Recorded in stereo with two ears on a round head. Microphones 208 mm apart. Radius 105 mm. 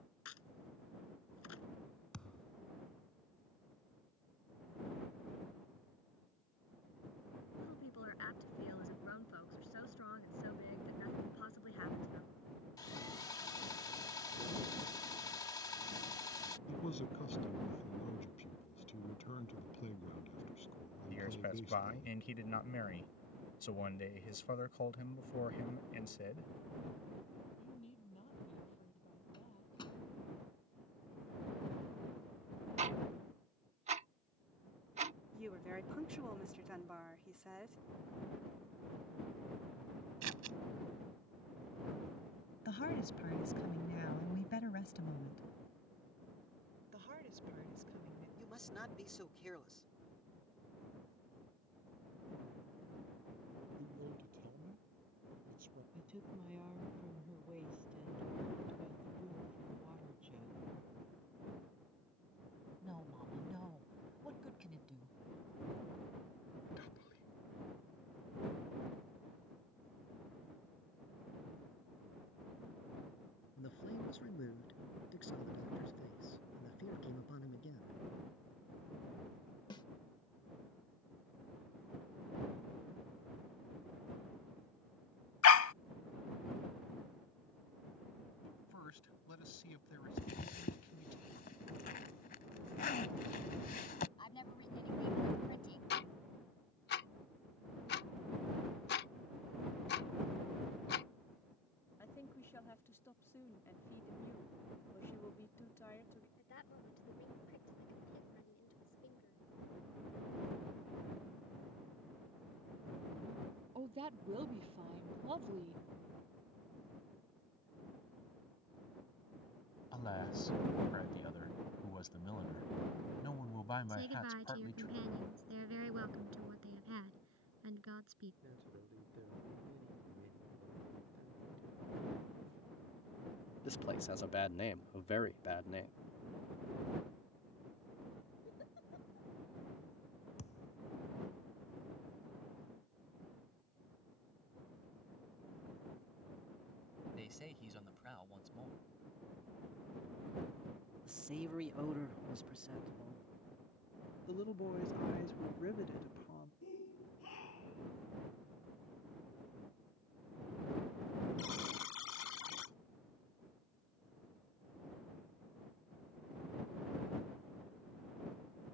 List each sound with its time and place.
0.2 s a crack: 65° left (ahead or behind)
2.1 s a thud: 5° left (ahead or behind)
7.6 s a woman speaking: 85° left
12.8 s sawing: 15° left (ahead or behind)
16.7 s a man speaking: 30° left (ahead or behind)
21.1 s a man speaking: 40° left (ahead or behind)
27.6 s a woman speaking: 30° left (ahead or behind)
29.3 s a microwave: 20° left (ahead or behind)
32.8 s ticking: 30° right (ahead or behind)
35.3 s a woman speaking: 5° right (ahead or behind)
40.2 s scissors: 80° right
42.6 s a woman speaking: 50° left (ahead or behind)
46.9 s a woman speaking: 40° right (ahead or behind)
48.4 s a man speaking: centre (ahead or behind)
53.8 s a man speaking: 40° right (ahead or behind)
55.9 s a woman speaking: 5° right (ahead or behind)
62.8 s a woman speaking: 5° right (ahead or behind)
66.8 s whispering: 65° left (ahead or behind)
73.6 s a man speaking: 60° left (ahead or behind)
79.7 s a snare drum: 20° left (ahead or behind)
85.4 s a dog barking: 70° left (ahead or behind)
88.4 s a man speaking: 75° left (ahead or behind)
90.2 s a zipper: 40° left (ahead or behind)
94.2 s a woman speaking: 20° left (ahead or behind)
95.9 s ticking: 50° left (ahead or behind)
102.0 s a woman speaking: 10° left (ahead or behind)
106.4 s a woman speaking: 60° left (ahead or behind)
113.8 s a woman speaking: 25° right (ahead or behind)
119.9 s a man speaking: 20° left (ahead or behind)
123.9 s a woman speaking: 65° right (ahead or behind)
128.4 s a man speaking: 50° right (ahead or behind)
133.7 s a man speaking: 30° left (ahead or behind)
138.4 s a giggle: 50° left (ahead or behind)
140.4 s a thud: 30° left (ahead or behind)
147.2 s a man speaking: centre (ahead or behind)
151.1 s a man speaking: 5° right (ahead or behind)
154.3 s a woman speaking: 40° left (ahead or behind)
156.6 s a shout: 70° left (ahead or behind)
161.4 s a buzzer: 75° left (ahead or behind)